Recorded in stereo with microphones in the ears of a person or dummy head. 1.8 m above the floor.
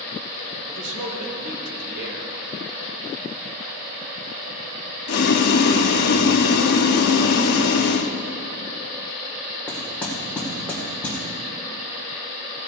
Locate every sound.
0.7 s a man speaking: 70° right (ahead or behind), 2.0 m
5.1 s boiling: 55° left (ahead or behind), 0.7 m
9.7 s knocking: 10° left (ahead or behind), 1.8 m